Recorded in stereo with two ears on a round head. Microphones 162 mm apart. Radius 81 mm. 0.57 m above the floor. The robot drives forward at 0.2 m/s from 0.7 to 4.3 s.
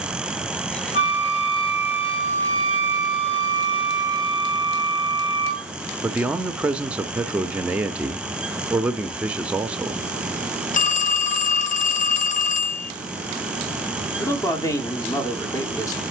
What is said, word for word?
But the omnipresence of heterogeneity, or living fishes also. Group of beings, in other ridiculous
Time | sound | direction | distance
0.9 | a flute | 85° left | 5.5 m
6.0 | a man speaking | 5° right (ahead or behind) | 0.6 m
10.7 | a phone ringing | 45° left (ahead or behind) | 0.6 m
14.2 | a man speaking | 20° left (ahead or behind) | 1.3 m